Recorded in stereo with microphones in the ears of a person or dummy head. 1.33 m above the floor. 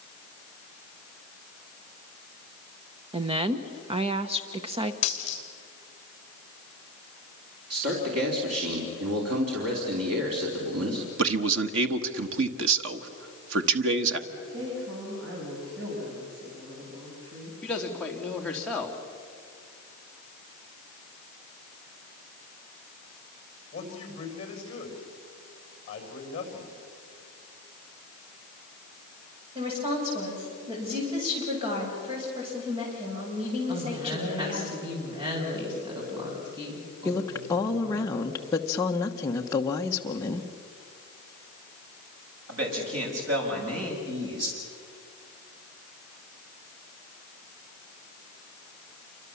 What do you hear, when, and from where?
3.1 s a woman speaking: 25° right (ahead or behind), 0.8 m
5.0 s a dropped coin: 40° left (ahead or behind), 2 m
7.7 s a man speaking: 90° right, 3.5 m
11.2 s a man speaking: 70° right (ahead or behind), 1.3 m
14.3 s a woman speaking: 75° right (ahead or behind), 7.5 m
17.6 s a man speaking: 5° left (ahead or behind), 3 m
23.7 s a man speaking: 35° left (ahead or behind), 6.5 m
29.6 s a woman speaking: 30° right (ahead or behind), 7.5 m
33.7 s a woman speaking: 25° right (ahead or behind), 7.5 m
37.0 s a woman speaking: 15° left (ahead or behind), 1.0 m
42.5 s a man speaking: 80° right, 6.5 m
44.0 s a man speaking: 65° right (ahead or behind), 8 m